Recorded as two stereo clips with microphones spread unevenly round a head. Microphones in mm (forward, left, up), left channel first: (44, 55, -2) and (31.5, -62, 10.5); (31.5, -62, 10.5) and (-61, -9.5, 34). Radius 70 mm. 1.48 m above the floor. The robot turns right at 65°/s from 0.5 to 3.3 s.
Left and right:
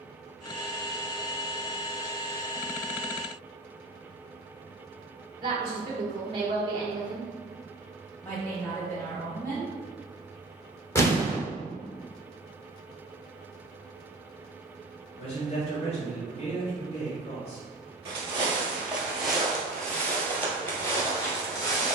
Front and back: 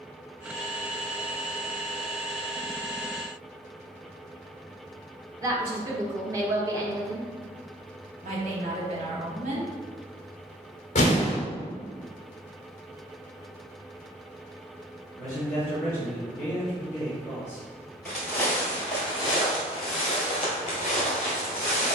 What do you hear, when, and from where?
5.4 s a woman speaking: 155° right, 1.1 m
8.2 s a woman speaking: 160° left, 1.3 m
10.9 s an explosion: 15° left, 1.2 m
15.2 s a man speaking: 50° left, 1.5 m
18.1 s footsteps: 125° right, 1.7 m; by 21.9 s 20° left, 2.5 m